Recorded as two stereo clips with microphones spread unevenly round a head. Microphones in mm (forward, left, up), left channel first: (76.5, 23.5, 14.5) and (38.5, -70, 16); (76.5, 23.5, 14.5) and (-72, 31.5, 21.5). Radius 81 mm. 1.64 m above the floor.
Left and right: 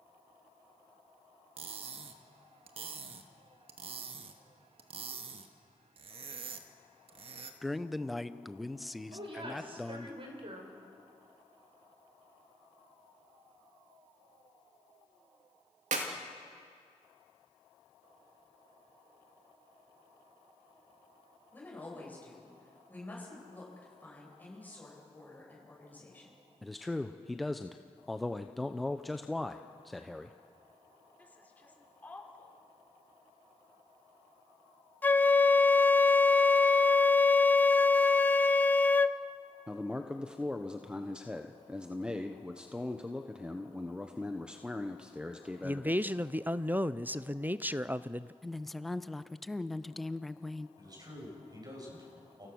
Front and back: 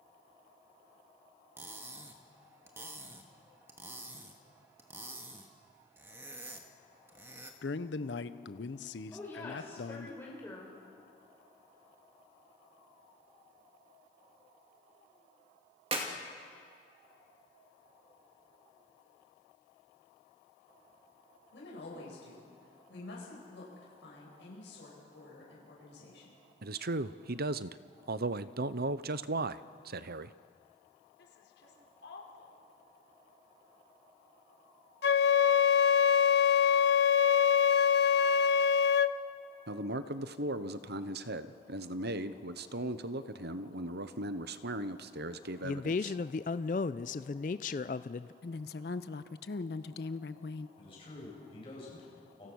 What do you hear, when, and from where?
1.6 s cutlery clinking: 110° right, 1.4 m
7.6 s a man speaking: 25° right, 1.0 m
9.1 s a woman speaking: 80° right, 6 m
15.9 s a clap: 125° right, 2.5 m
21.5 s a woman speaking: 5° right, 9 m
26.6 s a man speaking: 155° left, 0.7 m
31.2 s a woman speaking: 5° right, 5 m
35.0 s a flute: 5° right, 0.8 m
39.7 s a man speaking: 165° left, 1.0 m
45.6 s a man speaking: 40° right, 0.5 m
48.4 s a woman speaking: 20° right, 0.9 m
50.8 s a man speaking: 65° right, 9.5 m